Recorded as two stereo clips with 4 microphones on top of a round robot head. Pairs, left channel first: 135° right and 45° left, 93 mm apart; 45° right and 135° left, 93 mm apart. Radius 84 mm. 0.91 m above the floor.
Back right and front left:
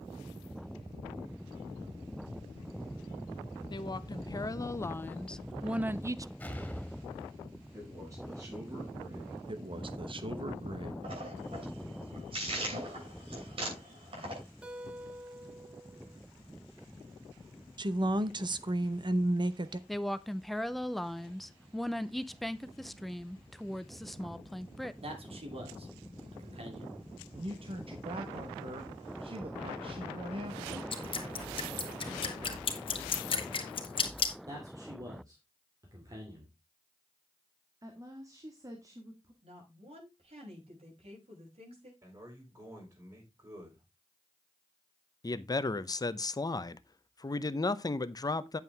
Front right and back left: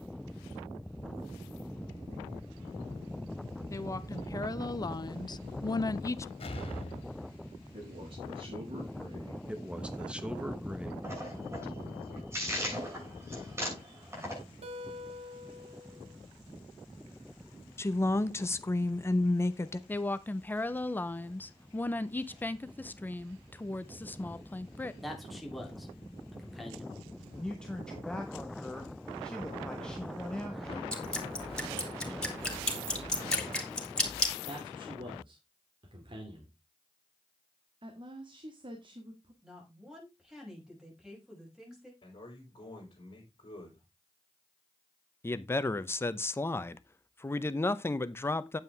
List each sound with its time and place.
3.7 s a woman speaking: 100° right, 1.2 m; by 6.3 s 10° left, 0.7 m
6.4 s an explosion: 60° right, 2 m
7.7 s a man speaking: 105° left, 6.5 m
9.5 s a man speaking: 55° left, 1.2 m
11.0 s a splash: 70° left, 7.5 m
14.6 s a guitar: 125° left, 1.5 m
17.8 s a woman speaking: 15° left, 0.9 m
19.9 s a woman speaking: 50° right, 0.8 m
25.0 s a man speaking: 45° left, 3 m
27.3 s a man speaking: 35° left, 1.3 m
30.9 s dripping: 125° right, 2 m
34.5 s a man speaking: 100° left, 2.5 m
37.8 s a woman speaking: 100° left, 1.8 m
39.4 s a woman speaking: 50° left, 7 m
42.0 s a man speaking: 10° right, 5 m
45.2 s a man speaking: 100° right, 0.8 m